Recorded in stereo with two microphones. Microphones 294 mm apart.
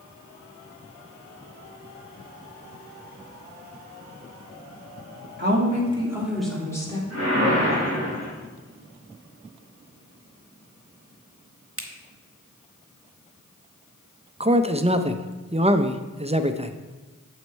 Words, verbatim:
I'll make the others understand. Corinth is nothing. The army is everything.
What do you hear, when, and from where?
5.4 s a woman speaking: 35° right (ahead or behind), 1.9 m; by 7.0 s 15° left (ahead or behind), 2.5 m
7.1 s a whoosh: 55° left (ahead or behind), 3.5 m
11.8 s a finger snap: 45° right (ahead or behind), 0.9 m
14.4 s a man speaking: 20° right (ahead or behind), 0.5 m